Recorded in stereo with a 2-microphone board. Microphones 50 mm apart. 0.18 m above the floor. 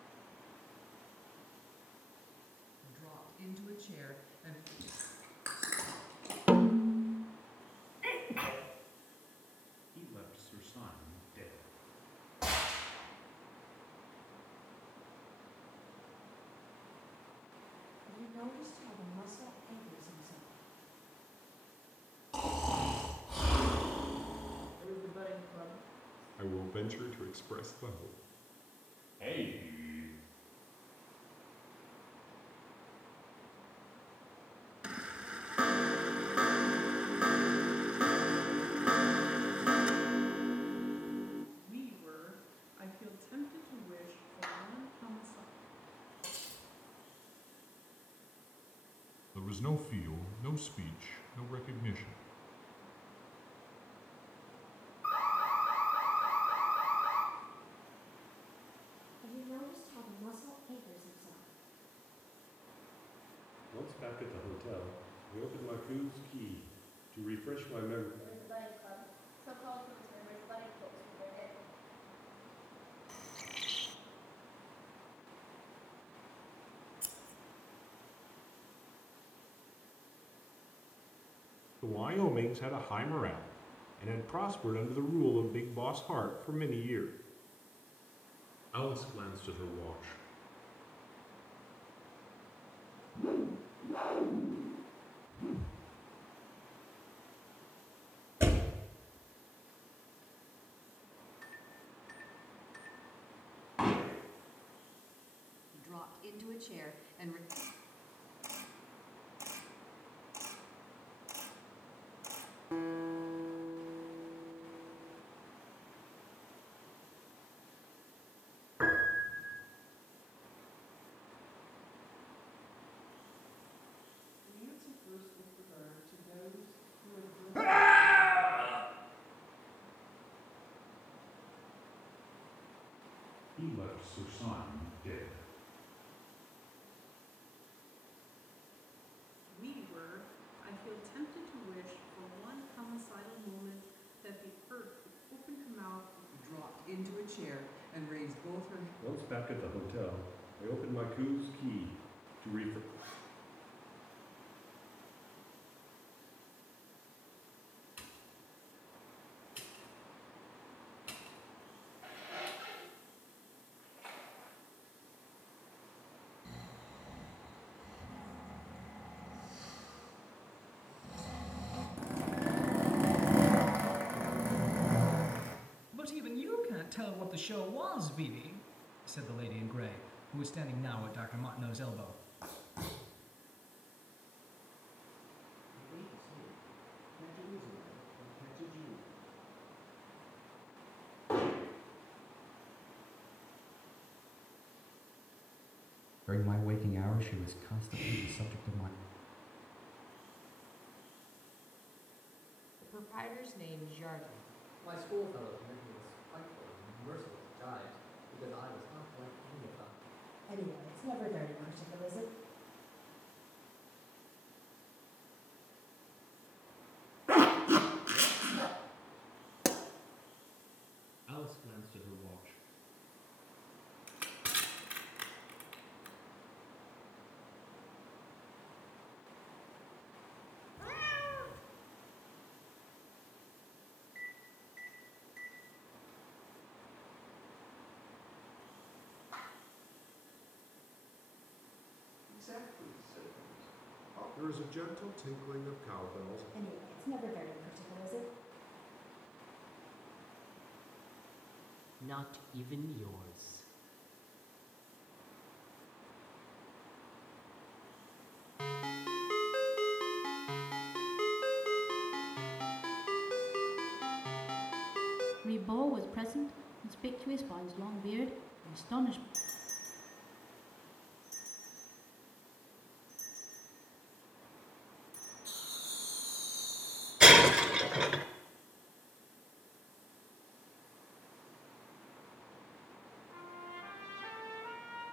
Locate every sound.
2.8 s a woman speaking: 35° right (ahead or behind), 2.5 m
4.7 s chewing: 60° right (ahead or behind), 3 m
6.5 s a snare drum: 30° right (ahead or behind), 0.7 m
8.0 s a sneeze: 25° right (ahead or behind), 1.6 m
9.9 s a man speaking: 15° right (ahead or behind), 3 m
12.4 s a gunshot: 15° right (ahead or behind), 4 m
18.1 s a woman speaking: 60° right (ahead or behind), 6.5 m
22.3 s snoring: 5° left (ahead or behind), 3.5 m
24.8 s a woman speaking: 25° right (ahead or behind), 1.4 m
26.4 s a man speaking: 20° left (ahead or behind), 1.2 m
29.2 s a man speaking: 25° right (ahead or behind), 5 m
34.8 s a chime: 20° right (ahead or behind), 0.6 m
41.6 s a woman speaking: 50° right (ahead or behind), 2.5 m
44.4 s a clap: centre (ahead or behind), 3 m
46.2 s cutlery clinking: 70° right (ahead or behind), 5.5 m
49.4 s a man speaking: 20° left (ahead or behind), 1.0 m
55.0 s an alarm: 25° left (ahead or behind), 2.5 m
59.2 s a woman speaking: 20° right (ahead or behind), 5.5 m
63.7 s a man speaking: 5° left (ahead or behind), 4 m
68.2 s a woman speaking: 70° right (ahead or behind), 6.5 m
73.1 s a bird: 5° left (ahead or behind), 0.5 m
77.0 s scissors: 35° right (ahead or behind), 1.1 m
81.8 s a man speaking: 15° left (ahead or behind), 1.0 m
88.7 s a man speaking: 20° left (ahead or behind), 2 m
93.2 s a whoosh: 25° left (ahead or behind), 0.7 m
98.4 s a door slam: 60° right (ahead or behind), 1.4 m
101.4 s a microwave: 5° left (ahead or behind), 1.1 m
103.8 s hammering: 15° right (ahead or behind), 1.6 m
105.7 s a woman speaking: 20° right (ahead or behind), 1.4 m
107.5 s a camera shutter: 80° right, 0.9 m
112.7 s a guitar: 50° right (ahead or behind), 1.1 m
118.8 s a piano: 45° right (ahead or behind), 4 m
124.5 s a woman speaking: 5° left (ahead or behind), 7.5 m
127.5 s a scream: 10° left (ahead or behind), 1.6 m
133.6 s a man speaking: centre (ahead or behind), 4.5 m
139.5 s a woman speaking: 50° right (ahead or behind), 2 m
146.3 s a woman speaking: 55° right (ahead or behind), 2.5 m
149.0 s a man speaking: 40° right (ahead or behind), 3 m
152.9 s a zipper: 45° right (ahead or behind), 3 m
158.0 s a pop: 35° right (ahead or behind), 2 m
162.0 s a squeak: 65° right (ahead or behind), 8 m
163.8 s a splash: 15° right (ahead or behind), 6 m
166.4 s snoring: 15° right (ahead or behind), 2.5 m
172.0 s a zipper: 55° right (ahead or behind), 2 m
175.9 s a man speaking: 20° right (ahead or behind), 1.4 m
182.4 s writing: 60° right (ahead or behind), 6 m
185.8 s a man speaking: 50° right (ahead or behind), 7.5 m
191.3 s hammering: 30° left (ahead or behind), 2.5 m
196.3 s a man speaking: 20° left (ahead or behind), 1.2 m
197.9 s whispering: 75° right (ahead or behind), 7 m
202.8 s a woman speaking: 20° left (ahead or behind), 1.1 m
204.8 s a man speaking: 75° right (ahead or behind), 7 m
210.5 s a woman speaking: 60° right (ahead or behind), 7.5 m
217.3 s a zipper: 55° right (ahead or behind), 1.4 m
219.7 s a pop: centre (ahead or behind), 1.0 m
221.3 s a man speaking: 35° right (ahead or behind), 2.5 m
224.1 s crushing: 35° right (ahead or behind), 1.7 m
230.8 s a cat meowing: 50° left (ahead or behind), 1.4 m
234.2 s a microwave: 15° right (ahead or behind), 3 m
239.3 s a clap: 55° right (ahead or behind), 5 m
242.3 s a man speaking: 80° right, 7 m
244.4 s a man speaking: 45° right (ahead or behind), 2 m
246.5 s a woman speaking: 25° right (ahead or behind), 4.5 m
252.0 s a woman speaking: 30° right (ahead or behind), 1.2 m
258.6 s a ringtone: 15° left (ahead or behind), 0.8 m
265.4 s a woman speaking: 15° right (ahead or behind), 1.0 m
269.3 s a doorbell: 70° right (ahead or behind), 7 m
275.4 s laughter: 70° right (ahead or behind), 7 m
277.2 s breaking glass: 20° right (ahead or behind), 0.8 m
283.3 s a trumpet: 80° right, 5.5 m